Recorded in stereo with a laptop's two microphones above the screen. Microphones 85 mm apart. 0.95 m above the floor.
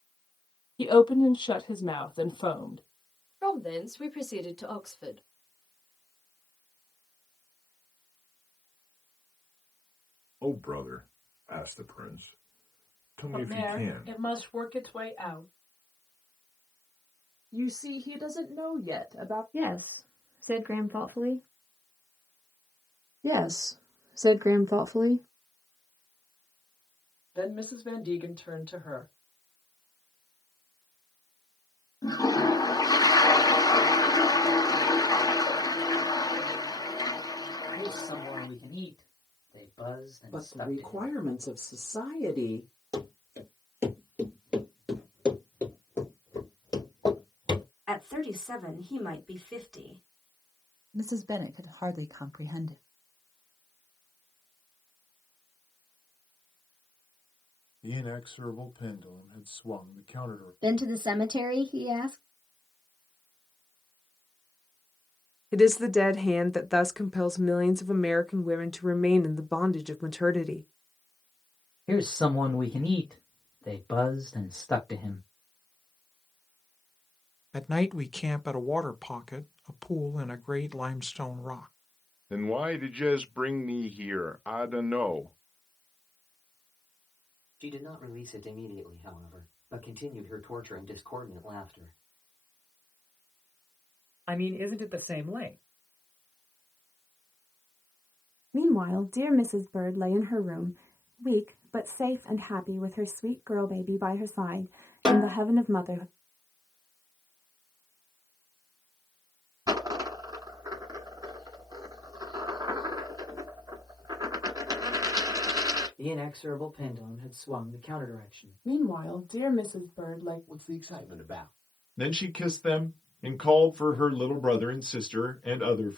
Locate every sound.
0.8 s a woman speaking: 65° left (ahead or behind), 0.9 m
3.4 s a woman speaking: centre (ahead or behind), 1.1 m
10.4 s a man speaking: 30° right (ahead or behind), 1.2 m
13.3 s a woman speaking: 15° left (ahead or behind), 1.8 m
17.5 s a woman speaking: 45° right (ahead or behind), 0.6 m
19.5 s a woman speaking: 20° right (ahead or behind), 0.8 m
23.2 s a woman speaking: 40° right (ahead or behind), 0.6 m
27.4 s a woman speaking: 15° left (ahead or behind), 2.0 m
32.0 s a toilet flushing: 45° left (ahead or behind), 0.6 m
37.8 s a man speaking: 50° left (ahead or behind), 1.4 m
40.3 s a woman speaking: 5° right (ahead or behind), 1.5 m
42.9 s running footsteps: 40° right (ahead or behind), 1.5 m; by 47.6 s 55° left (ahead or behind), 1.7 m
47.9 s a woman speaking: 5° right (ahead or behind), 2 m
50.9 s a woman speaking: 40° right (ahead or behind), 0.6 m
57.8 s a man speaking: 75° left (ahead or behind), 0.8 m
60.6 s a woman speaking: 55° right (ahead or behind), 0.7 m
65.5 s a woman speaking: 5° right (ahead or behind), 0.6 m
71.9 s a man speaking: 10° left (ahead or behind), 0.7 m
77.5 s a man speaking: 5° right (ahead or behind), 0.5 m
82.3 s a man speaking: 15° right (ahead or behind), 0.6 m
87.6 s a man speaking: 15° right (ahead or behind), 2 m
94.3 s a man speaking: 20° right (ahead or behind), 1.0 m
98.5 s a woman speaking: 30° right (ahead or behind), 0.5 m
105.0 s a snare drum: 10° right (ahead or behind), 2.5 m
109.7 s a dropped coin: 45° right (ahead or behind), 1.1 m
116.0 s a man speaking: 10° left (ahead or behind), 1.7 m
118.7 s a woman speaking: 60° left (ahead or behind), 1.5 m
120.5 s a man speaking: 20° right (ahead or behind), 2 m
122.0 s a man speaking: 10° left (ahead or behind), 0.7 m